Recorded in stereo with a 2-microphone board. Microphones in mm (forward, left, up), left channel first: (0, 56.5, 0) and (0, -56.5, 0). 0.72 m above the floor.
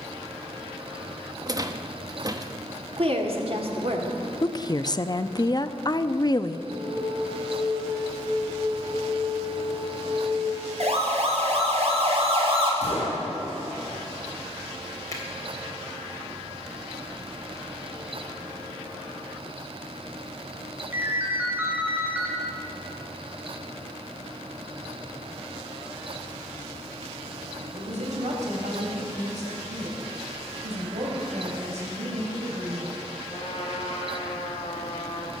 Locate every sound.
1.4 s a rattle: 35° right (ahead or behind), 1.0 m
3.0 s a woman speaking: 55° right (ahead or behind), 2 m
4.4 s a woman speaking: 35° left (ahead or behind), 0.6 m
6.7 s a flute: 85° right, 3 m
10.8 s a siren: 65° right (ahead or behind), 3 m; by 12.7 s 55° right (ahead or behind), 3 m
12.8 s a gunshot: 60° left (ahead or behind), 7 m
15.1 s a finger snap: 30° left (ahead or behind), 3.5 m
20.9 s a ringtone: 15° right (ahead or behind), 3 m
27.7 s a woman speaking: 80° right, 3.5 m
33.3 s a trumpet: 55° left (ahead or behind), 2 m